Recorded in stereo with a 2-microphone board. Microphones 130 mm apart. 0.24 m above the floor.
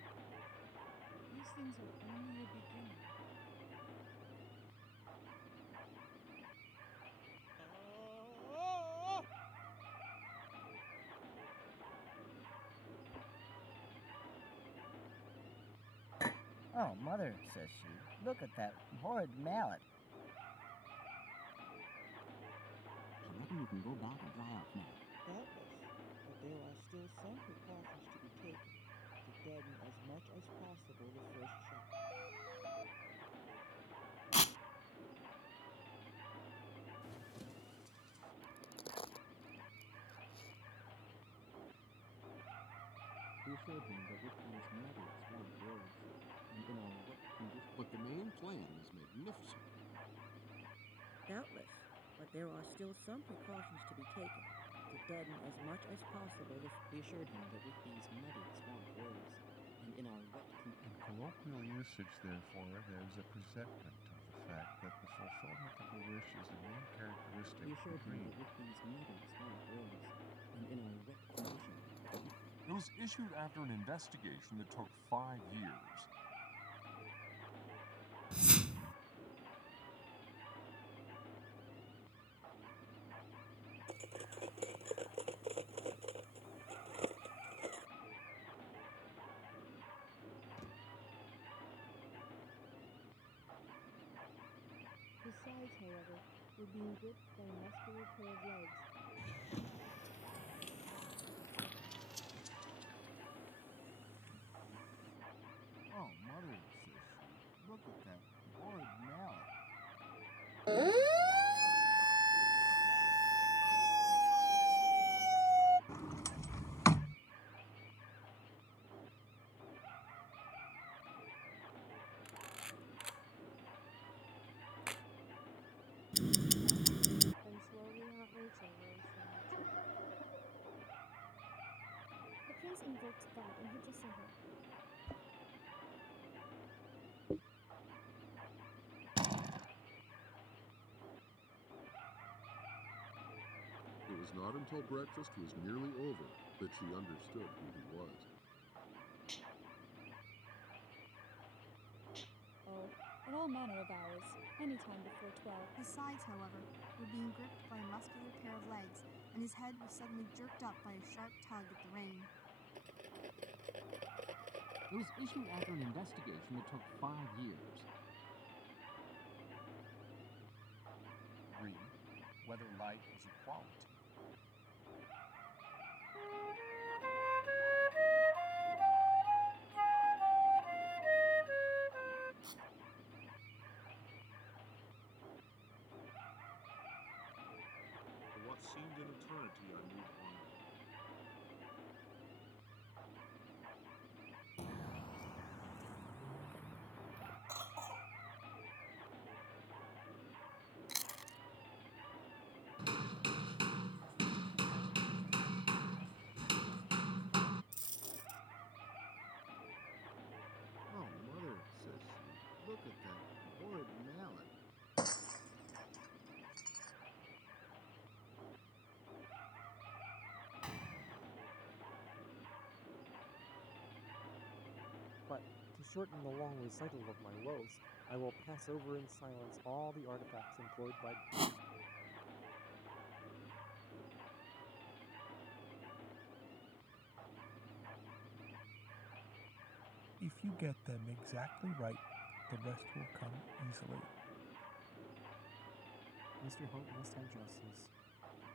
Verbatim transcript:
These things are only a beginning. Oh, Mother, says she, look at that horrid mallet. I reckon you can go back and dry out now. Doubtless, but there are still some precautions to be taken to deaden as much as possible the first shock. He assured him that Rickman's never exploded words, and in all what conditions. But the main plan is magnificent. Doubtless, but there are still some precautions to be taken to deaden as much as possible the... We assured him that with these muddy, swamp words, and in our wet... In colloquial usage, therefore, there is a presentment of the fact that the fulfillment of a wish is the main characteristic we assured of him that with these muddy, swamp words, and in our wet condition... It was issued after an investigation that took five years. Besides, however, we're being gripped by a muscular pair of legs. Oh, Mother, says she, look at that horrid mallet. And slowly Aunt Rachel rose from her chair. The prince invoked God and hid Jacinta. It was not until breakfast was nearly over that she understood who he was. Oh, at all manner of hours, any time before twelve. Besides, however, we're being gripped by a muscular pair of legs, and his head was suddenly jerked up by a sharp tug at the rein. It was issued after an investigation that took five years. Read whether light is a quality. For what seemed an eternity, I moved onward. Look at that horrid mallet. But to shorten the long recital of my woes, I will pass over in silence all the artifacts employed by... If you get them exactly right, the rest will come easily. Mister Hope must have justice.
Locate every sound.
1.3 s a woman speaking: 70° left (ahead or behind)
7.6 s a scream: 5° left (ahead or behind)
13.1 s knocking: 25° left (ahead or behind)
16.7 s a man speaking: 15° left (ahead or behind)
23.2 s a man speaking: 50° left (ahead or behind)
25.3 s a woman speaking: 75° right (ahead or behind)
31.9 s a doorbell: 50° right (ahead or behind)
34.3 s tearing paper: 55° left (ahead or behind)
37.0 s running footsteps: centre (ahead or behind); by 38.3 s 5° right (ahead or behind)
38.4 s a crack: 45° left (ahead or behind)
43.5 s a man speaking: 45° right (ahead or behind)
47.8 s a man speaking: 50° left (ahead or behind)
51.3 s a woman speaking: 15° right (ahead or behind)
56.9 s a man speaking: 5° right (ahead or behind)
60.8 s a man speaking: 5° right (ahead or behind)
67.6 s a man speaking: 75° left (ahead or behind)
71.3 s a rattle: 45° left (ahead or behind)
72.7 s a man speaking: 30° right (ahead or behind)
78.3 s a whoosh: 5° right (ahead or behind)
83.9 s cutlery clinking: 50° right (ahead or behind)
90.6 s a thud: 25° left (ahead or behind)
95.2 s a woman speaking: 65° left (ahead or behind)
99.2 s running footsteps: 55° left (ahead or behind); by 105.2 s 20° right (ahead or behind)
105.9 s a man speaking: 20° left (ahead or behind)
110.7 s a siren: 40° right (ahead or behind); by 115.8 s 25° right (ahead or behind)
115.9 s a sliding door: 25° left (ahead or behind)
122.2 s a camera shutter: 5° right (ahead or behind)
126.1 s ticking: centre (ahead or behind)
127.4 s a woman speaking: 20° right (ahead or behind)
129.0 s laughter: 75° left (ahead or behind)
132.5 s a woman speaking: 15° right (ahead or behind)
135.1 s knocking: 20° left (ahead or behind)
137.3 s a dropped coin: 10° right (ahead or behind)
139.2 s a door slam: 45° right (ahead or behind)
144.1 s a man speaking: 35° left (ahead or behind)
149.3 s dishes clattering: 5° left (ahead or behind)
152.7 s a woman speaking: 60° right (ahead or behind)
155.8 s a woman speaking: 25° left (ahead or behind)
162.8 s cutlery clinking: 85° right
164.9 s a man speaking: 40° right (ahead or behind)
171.5 s a man speaking: 25° right (ahead or behind)
176.2 s a flute: 10° right (ahead or behind)
182.4 s tearing paper: 35° right (ahead or behind)
188.3 s a man speaking: 55° left (ahead or behind)
194.6 s footsteps: 60° left (ahead or behind); by 197.4 s 10° left (ahead or behind)
197.5 s a cough: 20° right (ahead or behind)
200.9 s chewing: centre (ahead or behind)
202.8 s hammering: 45° right (ahead or behind)
207.7 s a dropped coin: 35° right (ahead or behind)
210.9 s a man speaking: 30° right (ahead or behind)
215.0 s breaking glass: 35° left (ahead or behind)
220.6 s a gunshot: 10° right (ahead or behind)
225.3 s a man speaking: 30° left (ahead or behind)
231.3 s a whoosh: 50° right (ahead or behind)
240.2 s a man speaking: 20° right (ahead or behind)
246.4 s a man speaking: 20° right (ahead or behind)